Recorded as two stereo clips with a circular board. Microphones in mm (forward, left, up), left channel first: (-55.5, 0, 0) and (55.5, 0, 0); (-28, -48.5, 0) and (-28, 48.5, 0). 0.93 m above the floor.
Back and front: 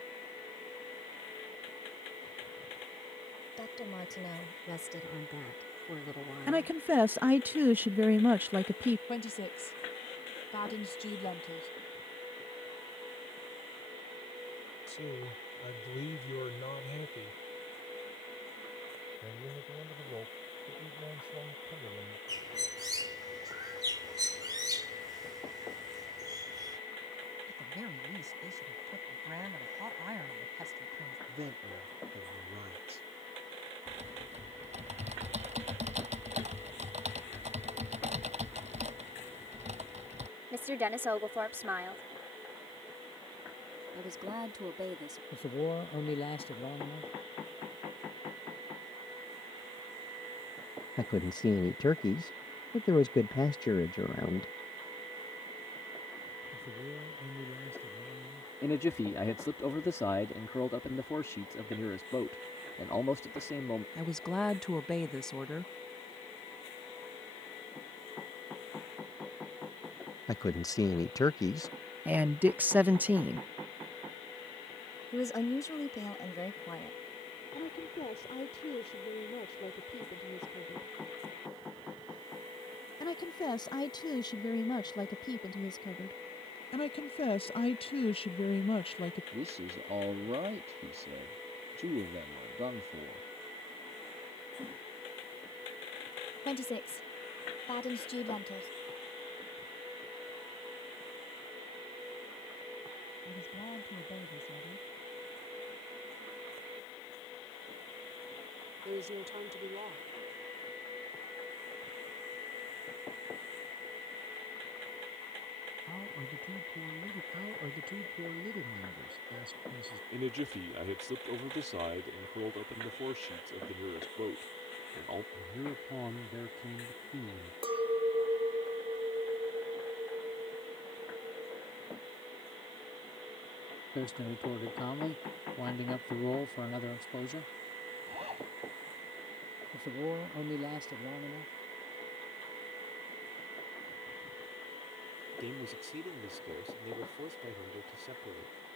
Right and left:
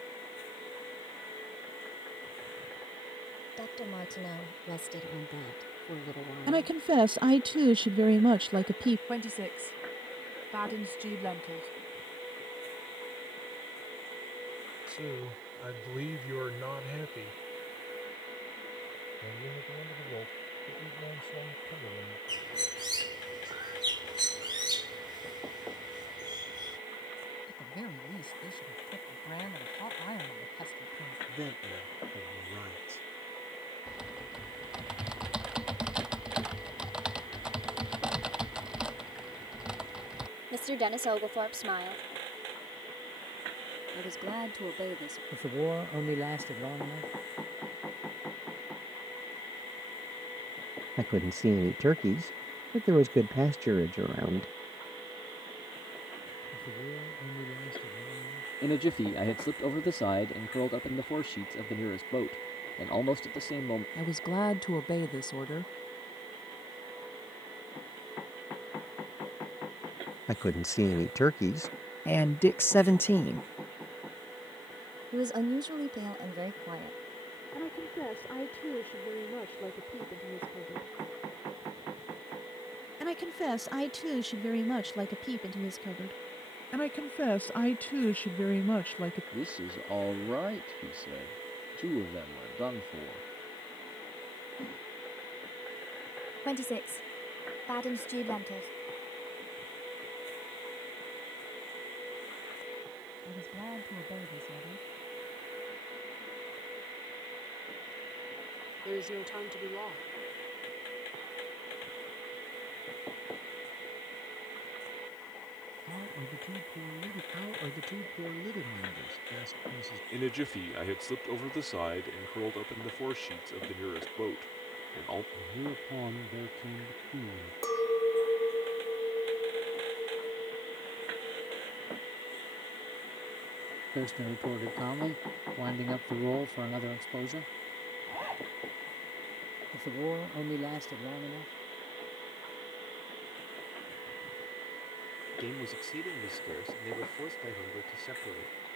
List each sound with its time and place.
3.6 s a woman speaking: 130° right; by 6.7 s 80° right
6.5 s a woman speaking: 70° left
9.1 s a woman speaking: 160° left
14.9 s a man speaking: 165° left
19.2 s a man speaking: 80° right
22.3 s a bird: 55° left
27.5 s a woman speaking: 60° right
31.3 s a man speaking: 25° left
33.9 s typing on a keyboard: 10° left
40.5 s a woman speaking: 70° left
43.9 s a woman speaking: 50° left
45.3 s a man speaking: 155° left
51.0 s a man speaking: 140° left
56.5 s a man speaking: 70° right
58.6 s a man speaking: 115° right
64.0 s a woman speaking: 95° right
70.3 s a man speaking: 135° right
72.0 s a man speaking: 55° right
75.1 s a woman speaking: 125° left
77.5 s a woman speaking: 160° right
83.0 s a woman speaking: straight behind
86.7 s a woman speaking: 160° right
89.3 s a man speaking: 15° left
94.6 s a whoosh: 75° right
96.5 s a woman speaking: 155° right
103.2 s a woman speaking: 155° left
108.8 s a woman speaking: 10° left
115.8 s a man speaking: 105° left
117.3 s a man speaking: 40° left
120.1 s a man speaking: straight ahead
125.3 s a man speaking: 95° left
127.6 s a clink: 40° right
133.9 s a man speaking: 135° left
138.1 s a zipper: 25° left
139.7 s a man speaking: 40° left
145.4 s a man speaking: 10° right